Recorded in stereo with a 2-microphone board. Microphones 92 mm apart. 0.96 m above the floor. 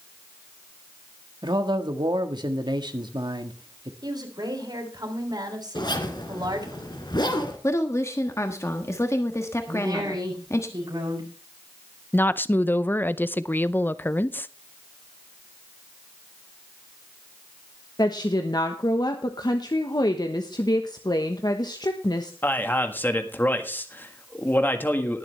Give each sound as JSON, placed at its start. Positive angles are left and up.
{"t": 1.4, "sound": "a man speaking", "side_deg": -55, "distance_m": 1.6}
{"t": 4.0, "sound": "a woman speaking", "side_deg": -50, "distance_m": 3.0}
{"t": 5.8, "sound": "a zipper", "side_deg": 50, "distance_m": 2.0}
{"t": 7.6, "sound": "a woman speaking", "side_deg": 30, "distance_m": 1.4}
{"t": 9.7, "sound": "a woman speaking", "side_deg": -45, "distance_m": 9.0}
{"t": 12.1, "sound": "a woman speaking", "side_deg": 20, "distance_m": 0.5}
{"t": 18.0, "sound": "a woman speaking", "side_deg": 45, "distance_m": 1.1}
{"t": 22.4, "sound": "a man speaking", "side_deg": 20, "distance_m": 1.6}